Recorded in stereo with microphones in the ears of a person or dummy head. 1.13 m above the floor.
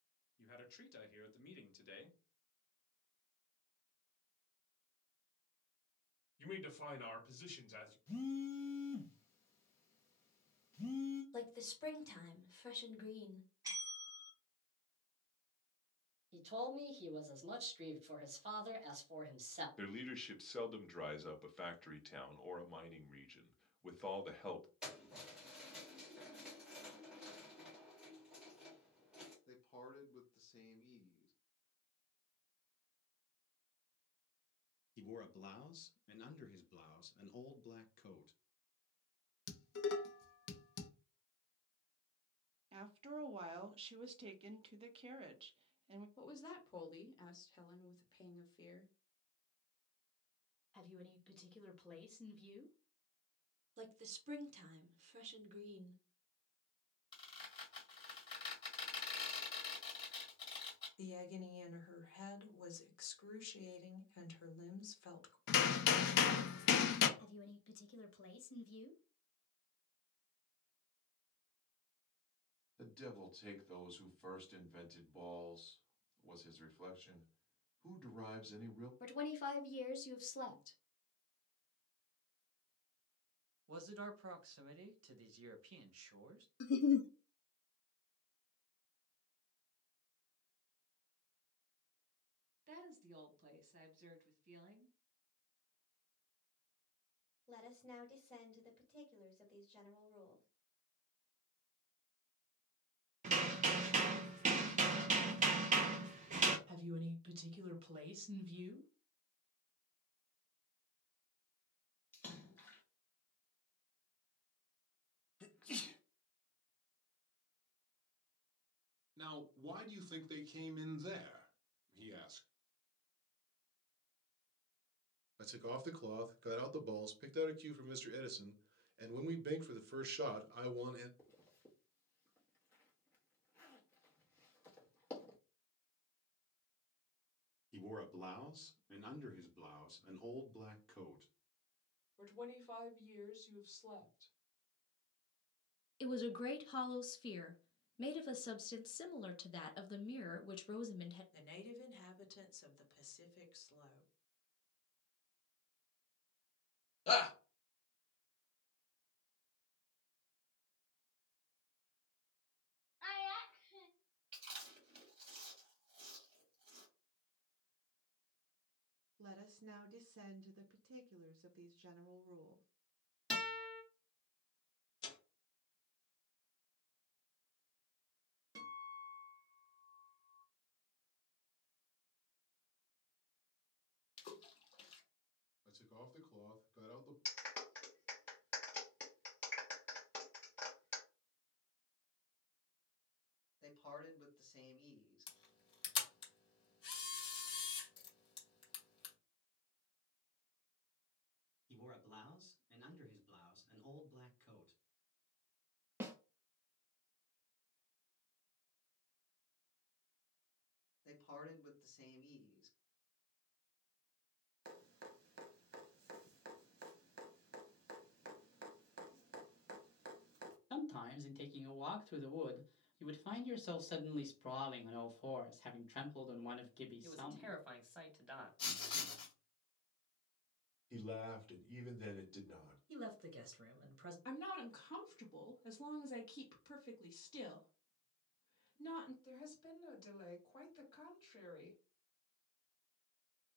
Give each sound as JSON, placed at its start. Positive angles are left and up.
{"t": 0.4, "sound": "a man speaking", "side_deg": 50, "distance_m": 1.2}
{"t": 6.4, "sound": "a man speaking", "side_deg": 55, "distance_m": 1.3}
{"t": 8.1, "sound": "a phone buzzing", "side_deg": 15, "distance_m": 1.0}
{"t": 11.3, "sound": "a woman speaking", "side_deg": 20, "distance_m": 1.9}
{"t": 13.6, "sound": "a bell", "side_deg": -20, "distance_m": 1.3}
{"t": 16.3, "sound": "a man speaking", "side_deg": -40, "distance_m": 1.4}
{"t": 19.8, "sound": "a man speaking", "side_deg": 5, "distance_m": 0.8}
{"t": 24.8, "sound": "keys jangling", "side_deg": 0, "distance_m": 1.5}
{"t": 29.5, "sound": "a man speaking", "side_deg": 35, "distance_m": 0.7}
{"t": 35.0, "sound": "a man speaking", "side_deg": 50, "distance_m": 0.6}
{"t": 39.5, "sound": "dishes clattering", "side_deg": 65, "distance_m": 0.7}
{"t": 42.7, "sound": "a woman speaking", "side_deg": -30, "distance_m": 0.6}
{"t": 46.2, "sound": "a woman speaking", "side_deg": 20, "distance_m": 0.7}
{"t": 50.7, "sound": "a woman speaking", "side_deg": 5, "distance_m": 1.4}
{"t": 53.8, "sound": "a woman speaking", "side_deg": -40, "distance_m": 0.8}
{"t": 57.1, "sound": "a squeak", "side_deg": 30, "distance_m": 1.8}
{"t": 61.0, "sound": "a woman speaking", "side_deg": 90, "distance_m": 1.3}
{"t": 65.5, "sound": "hammering", "side_deg": 60, "distance_m": 0.6}
{"t": 67.2, "sound": "a woman speaking", "side_deg": 65, "distance_m": 1.1}
{"t": 72.8, "sound": "a man speaking", "side_deg": 10, "distance_m": 1.8}
{"t": 79.0, "sound": "a woman speaking", "side_deg": 40, "distance_m": 0.8}
{"t": 83.7, "sound": "a man speaking", "side_deg": -75, "distance_m": 0.7}
{"t": 86.6, "sound": "a giggle", "side_deg": 60, "distance_m": 0.5}
{"t": 92.7, "sound": "a woman speaking", "side_deg": -45, "distance_m": 1.3}
{"t": 97.5, "sound": "a woman speaking", "side_deg": 15, "distance_m": 1.8}
{"t": 103.2, "sound": "hammering", "side_deg": -40, "distance_m": 0.5}
{"t": 106.7, "sound": "a woman speaking", "side_deg": -30, "distance_m": 1.7}
{"t": 112.1, "sound": "a splash", "side_deg": 10, "distance_m": 0.9}
{"t": 115.4, "sound": "a sneeze", "side_deg": 5, "distance_m": 0.6}
{"t": 119.2, "sound": "a man speaking", "side_deg": -25, "distance_m": 0.7}
{"t": 125.4, "sound": "a man speaking", "side_deg": -50, "distance_m": 0.7}
{"t": 131.2, "sound": "a zipper", "side_deg": 10, "distance_m": 1.3}
{"t": 137.7, "sound": "a man speaking", "side_deg": -5, "distance_m": 0.7}
{"t": 142.2, "sound": "a woman speaking", "side_deg": 20, "distance_m": 1.8}
{"t": 146.0, "sound": "a woman speaking", "side_deg": 25, "distance_m": 0.5}
{"t": 151.3, "sound": "a woman speaking", "side_deg": 55, "distance_m": 1.3}
{"t": 157.1, "sound": "a shout", "side_deg": 35, "distance_m": 1.5}
{"t": 163.0, "sound": "a child speaking", "side_deg": 5, "distance_m": 1.2}
{"t": 164.3, "sound": "chewing", "side_deg": -35, "distance_m": 1.6}
{"t": 169.2, "sound": "a woman speaking", "side_deg": -70, "distance_m": 0.6}
{"t": 173.3, "sound": "a guitar", "side_deg": 0, "distance_m": 1.7}
{"t": 175.0, "sound": "tearing paper", "side_deg": 25, "distance_m": 1.1}
{"t": 178.6, "sound": "a guitar", "side_deg": -20, "distance_m": 0.8}
{"t": 184.2, "sound": "a splash", "side_deg": 35, "distance_m": 1.1}
{"t": 185.7, "sound": "a man speaking", "side_deg": 10, "distance_m": 1.7}
{"t": 187.2, "sound": "a clap", "side_deg": 10, "distance_m": 1.1}
{"t": 193.6, "sound": "a man speaking", "side_deg": 30, "distance_m": 1.8}
{"t": 195.3, "sound": "a camera shutter", "side_deg": 30, "distance_m": 1.6}
{"t": 201.7, "sound": "a man speaking", "side_deg": 10, "distance_m": 2.0}
{"t": 206.0, "sound": "a snare drum", "side_deg": -10, "distance_m": 0.5}
{"t": 211.1, "sound": "a man speaking", "side_deg": 70, "distance_m": 1.1}
{"t": 214.7, "sound": "dripping", "side_deg": -55, "distance_m": 0.9}
{"t": 220.7, "sound": "a man speaking", "side_deg": 35, "distance_m": 1.5}
{"t": 227.0, "sound": "a man speaking", "side_deg": -10, "distance_m": 0.9}
{"t": 228.6, "sound": "writing", "side_deg": 30, "distance_m": 1.5}
{"t": 230.9, "sound": "a man speaking", "side_deg": 15, "distance_m": 1.7}
{"t": 232.9, "sound": "a man speaking", "side_deg": -50, "distance_m": 0.8}
{"t": 234.2, "sound": "a woman speaking", "side_deg": 25, "distance_m": 1.2}
{"t": 239.2, "sound": "a woman speaking", "side_deg": 25, "distance_m": 1.9}